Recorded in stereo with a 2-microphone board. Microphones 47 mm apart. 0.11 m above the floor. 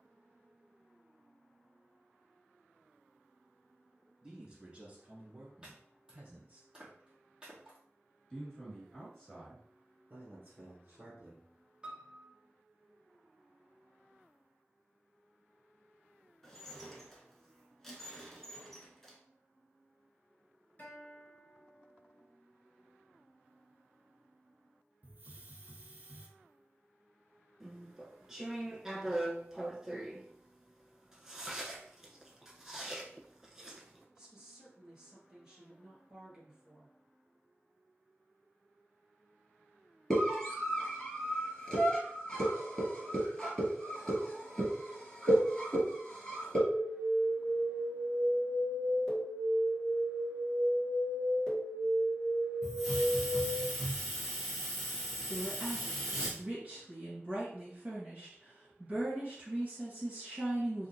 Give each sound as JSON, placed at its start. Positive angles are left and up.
{"t": 4.2, "sound": "a man speaking", "side_deg": -15, "distance_m": 1.1}
{"t": 5.6, "sound": "chopping", "side_deg": -15, "distance_m": 2.0}
{"t": 8.3, "sound": "a man speaking", "side_deg": 10, "distance_m": 1.8}
{"t": 10.1, "sound": "a man speaking", "side_deg": -35, "distance_m": 1.3}
{"t": 11.8, "sound": "a piano", "side_deg": -25, "distance_m": 0.5}
{"t": 16.4, "sound": "dishes clattering", "side_deg": 10, "distance_m": 0.8}
{"t": 20.8, "sound": "a guitar", "side_deg": 35, "distance_m": 1.9}
{"t": 25.0, "sound": "a hiss", "side_deg": -40, "distance_m": 0.7}
{"t": 27.6, "sound": "chewing", "side_deg": -10, "distance_m": 0.7}
{"t": 34.1, "sound": "a woman speaking", "side_deg": -15, "distance_m": 1.6}
{"t": 40.1, "sound": "a scream", "side_deg": 15, "distance_m": 1.4}
{"t": 46.7, "sound": "an alarm", "side_deg": 5, "distance_m": 1.8}
{"t": 52.6, "sound": "a hiss", "side_deg": -5, "distance_m": 1.7}
{"t": 55.3, "sound": "a woman speaking", "side_deg": -35, "distance_m": 2.0}